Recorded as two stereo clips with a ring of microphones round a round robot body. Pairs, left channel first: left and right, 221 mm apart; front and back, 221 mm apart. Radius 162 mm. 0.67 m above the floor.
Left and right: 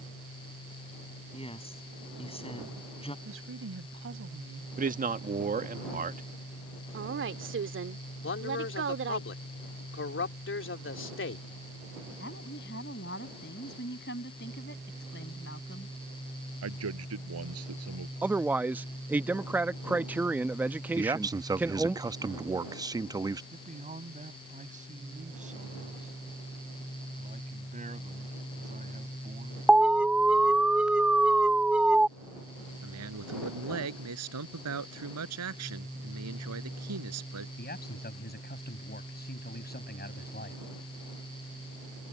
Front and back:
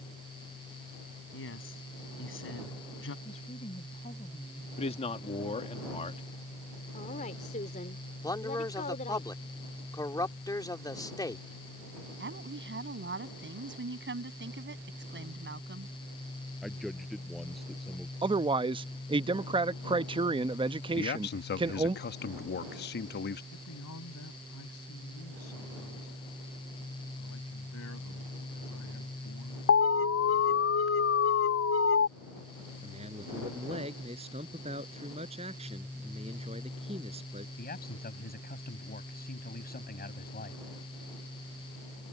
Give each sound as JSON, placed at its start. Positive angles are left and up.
{"t": 1.3, "sound": "a woman speaking", "azimuth_deg": 25}
{"t": 3.2, "sound": "a woman speaking", "azimuth_deg": -70}
{"t": 4.8, "sound": "a man speaking", "azimuth_deg": -55}
{"t": 6.9, "sound": "a woman speaking", "azimuth_deg": -65}
{"t": 8.2, "sound": "a man speaking", "azimuth_deg": 75}
{"t": 12.2, "sound": "a woman speaking", "azimuth_deg": 145}
{"t": 16.6, "sound": "a man speaking", "azimuth_deg": -90}
{"t": 18.2, "sound": "a man speaking", "azimuth_deg": -160}
{"t": 20.9, "sound": "a man speaking", "azimuth_deg": -20}
{"t": 23.5, "sound": "a man speaking", "azimuth_deg": -35}
{"t": 29.7, "sound": "an alarm", "azimuth_deg": -5}
{"t": 32.8, "sound": "a man speaking", "azimuth_deg": -110}
{"t": 37.6, "sound": "a man speaking", "azimuth_deg": 45}